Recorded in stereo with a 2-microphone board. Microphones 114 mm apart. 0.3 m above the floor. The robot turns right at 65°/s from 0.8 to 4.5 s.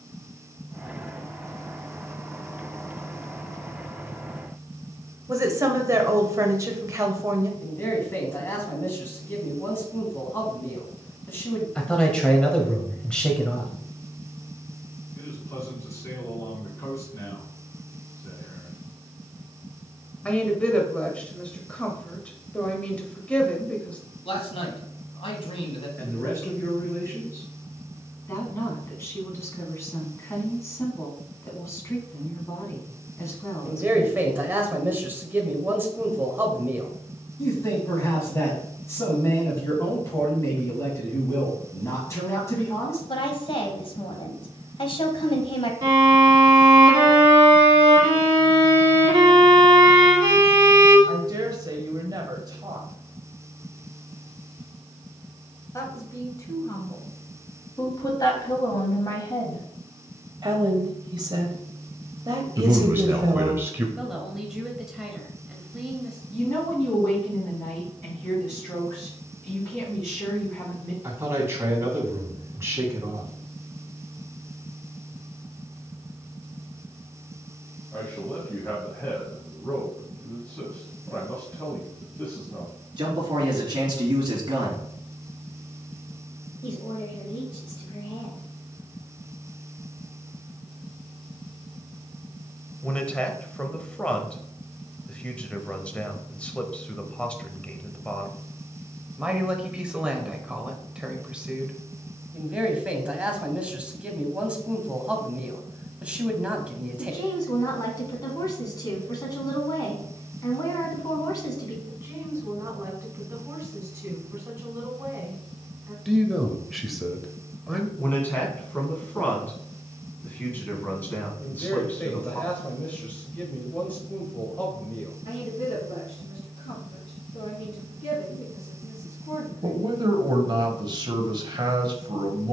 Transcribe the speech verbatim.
Was it some of their old furniture from California? Being very faint, I asked my mistress to give me one spoonful of the meal, but she would... I thought I'd try another room and shake it off. It is pleasant to sail along the coast now, said Aaron. I ain't a bit obliged to Mister Comfort, though I mean to forgive him because... Last night, I dreamed that... And the rest of your relations? Doubt not that she will discover some cunning symbol that will strengthen your body, as well as... Very faint, I asked my mistress to give me one spoonful of the meal. You think perhaps that some man of your own party may be elected who will not turn out to be honest? What I say this morning, I shall come and pay my... I dare say you were never taught. That was being too humble. Who put that pillow under my head? Ellen, he said. That the is moon was now quite obscure. Bella only drew it the tighter, and fleeing this... You know when you awaken in the night and hear the strokes, and you can't be sure you haven't been... I thought I'd try another room and shake it off. I shall let you have the head and the rope if you insist, but I must tell you that this is not... Jump before he has a chance to use his gun. He's ordered her leeches to her head. When attacked from the front, the fugitive runs down and slips through the postern gate at the bottom. Mighty lucky piece of land, I call it, Terry pursued. Being very faint, I asked my mistress to give me one spoonful of the meal, but she would not give me a taste. James will not like to put the horses to for such a little way. And where are the poor horses to be? James will not like to put the horses to for such a little way. And... Do you know, she said, I'm... When attacked from the front, the fugitive runs down and slips through the... I asked my mistress to give me one spoonful of the meal. I ain't a bit obliged to Mister Comfort, though I mean to forgive him because of Missus Gordon. But whether or not the service has for a moment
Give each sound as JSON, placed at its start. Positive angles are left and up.
{"t": 5.3, "sound": "a woman speaking", "side_deg": -25, "distance_m": 1.0}
{"t": 7.6, "sound": "a man speaking", "side_deg": 20, "distance_m": 2.5}
{"t": 11.8, "sound": "a man speaking", "side_deg": 10, "distance_m": 1.1}
{"t": 15.2, "sound": "a man speaking", "side_deg": 25, "distance_m": 3.5}
{"t": 20.2, "sound": "a woman speaking", "side_deg": 10, "distance_m": 1.0}
{"t": 24.2, "sound": "a man speaking", "side_deg": 50, "distance_m": 2.0}
{"t": 26.0, "sound": "a man speaking", "side_deg": 25, "distance_m": 4.0}
{"t": 28.3, "sound": "a woman speaking", "side_deg": 25, "distance_m": 2.0}
{"t": 33.6, "sound": "a man speaking", "side_deg": -20, "distance_m": 1.1}
{"t": 37.4, "sound": "a man speaking", "side_deg": 25, "distance_m": 2.5}
{"t": 43.1, "sound": "a woman speaking", "side_deg": 50, "distance_m": 1.3}
{"t": 45.8, "sound": "a violin", "side_deg": -40, "distance_m": 3.0}
{"t": 51.1, "sound": "a woman speaking", "side_deg": -35, "distance_m": 1.4}
{"t": 55.7, "sound": "a woman speaking", "side_deg": 25, "distance_m": 1.7}
{"t": 57.8, "sound": "a woman speaking", "side_deg": 30, "distance_m": 2.0}
{"t": 60.4, "sound": "a woman speaking", "side_deg": -35, "distance_m": 1.1}
{"t": 62.6, "sound": "a man speaking", "side_deg": -20, "distance_m": 0.9}
{"t": 64.0, "sound": "a woman speaking", "side_deg": -5, "distance_m": 1.1}
{"t": 66.3, "sound": "a woman speaking", "side_deg": 20, "distance_m": 3.5}
{"t": 71.0, "sound": "a man speaking", "side_deg": -20, "distance_m": 2.5}
{"t": 77.9, "sound": "a man speaking", "side_deg": 20, "distance_m": 1.9}
{"t": 83.0, "sound": "a man speaking", "side_deg": -35, "distance_m": 3.0}
{"t": 86.6, "sound": "a woman speaking", "side_deg": 40, "distance_m": 1.8}
{"t": 92.8, "sound": "a man speaking", "side_deg": 10, "distance_m": 1.0}
{"t": 99.2, "sound": "a woman speaking", "side_deg": -10, "distance_m": 1.1}
{"t": 102.3, "sound": "a man speaking", "side_deg": -10, "distance_m": 1.4}
{"t": 107.0, "sound": "a woman speaking", "side_deg": 35, "distance_m": 2.0}
{"t": 111.9, "sound": "a woman speaking", "side_deg": -20, "distance_m": 2.0}
{"t": 116.0, "sound": "a man speaking", "side_deg": 0, "distance_m": 0.9}
{"t": 118.0, "sound": "a man speaking", "side_deg": 15, "distance_m": 2.0}
{"t": 121.4, "sound": "a man speaking", "side_deg": 15, "distance_m": 1.1}
{"t": 125.2, "sound": "a woman speaking", "side_deg": 70, "distance_m": 3.5}
{"t": 129.6, "sound": "a man speaking", "side_deg": -40, "distance_m": 1.3}